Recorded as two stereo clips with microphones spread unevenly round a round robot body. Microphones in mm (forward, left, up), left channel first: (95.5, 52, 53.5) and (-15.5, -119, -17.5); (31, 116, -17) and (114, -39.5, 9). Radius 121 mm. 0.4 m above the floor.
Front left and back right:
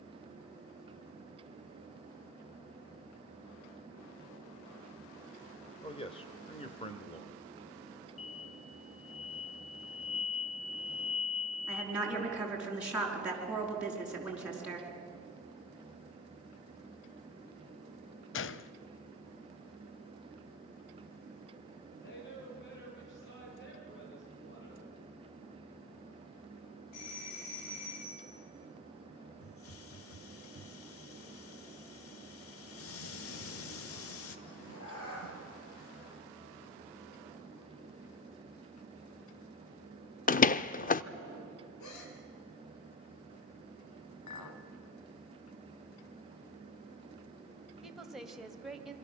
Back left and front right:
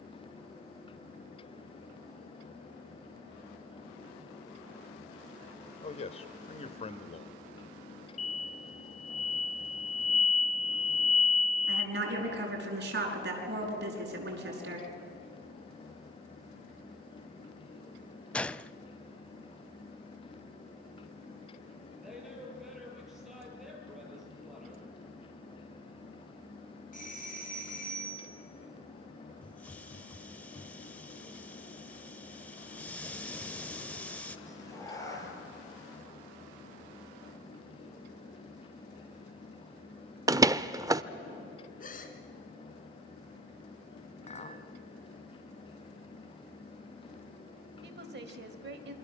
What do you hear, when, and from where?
5.8 s a man speaking: 135° left, 1.1 m
8.2 s an explosion: 65° left, 1.6 m
11.7 s a woman speaking: 45° right, 5.5 m
18.3 s a gunshot: 35° left, 0.6 m
22.0 s a woman speaking: 25° left, 8.5 m
26.9 s a doorbell: 80° left, 4.5 m
29.4 s a hiss: 45° left, 1.2 m
34.5 s a cat meowing: 45° left, 4 m
40.3 s a door slam: 5° left, 0.5 m
41.8 s a gasp: 80° left, 2.5 m
44.3 s a clink: 70° left, 1.8 m
47.8 s a woman speaking: 45° right, 2 m